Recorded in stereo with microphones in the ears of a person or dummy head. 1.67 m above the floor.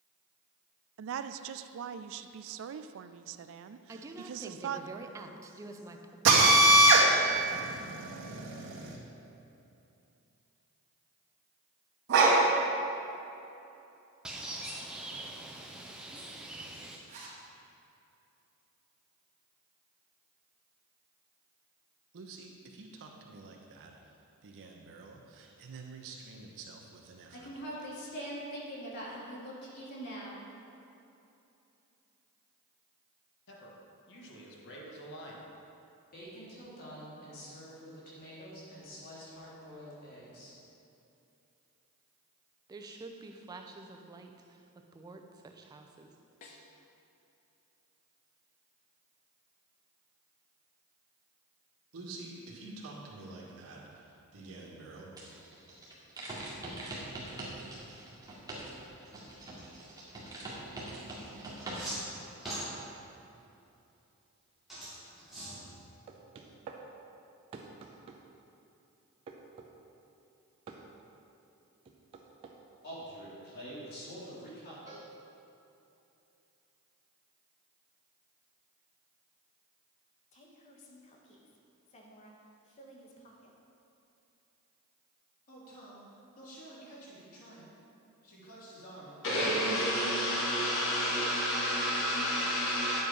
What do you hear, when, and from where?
1.0 s a woman speaking: 70° right (ahead or behind), 0.5 m
3.9 s a woman speaking: 15° right (ahead or behind), 0.7 m
6.2 s a drill: 75° right (ahead or behind), 2 m
12.1 s a dog barking: 55° right (ahead or behind), 3 m
14.2 s a bird: 5° right (ahead or behind), 0.8 m
17.1 s a zipper: 40° right (ahead or behind), 2.5 m
22.1 s a man speaking: 60° right (ahead or behind), 1.2 m
27.3 s a woman speaking: 55° left (ahead or behind), 2.5 m
33.5 s a man speaking: 65° left (ahead or behind), 2 m
36.1 s a woman speaking: 50° left (ahead or behind), 3.5 m
42.7 s a woman speaking: 20° right (ahead or behind), 0.8 m
46.4 s a snare drum: 35° left (ahead or behind), 0.9 m
51.9 s a man speaking: 75° right (ahead or behind), 2.0 m
55.2 s a rattle: 15° right (ahead or behind), 2.0 m
61.6 s a cupboard door: centre (ahead or behind), 2.5 m
66.1 s knocking: 25° right (ahead or behind), 0.7 m
72.8 s a man speaking: 55° left (ahead or behind), 4 m
74.9 s a cowbell: 15° right (ahead or behind), 2.5 m
80.3 s a woman speaking: 35° left (ahead or behind), 1.7 m
85.5 s a man speaking: 50° left (ahead or behind), 3.5 m
89.2 s a blender: 70° left (ahead or behind), 2.5 m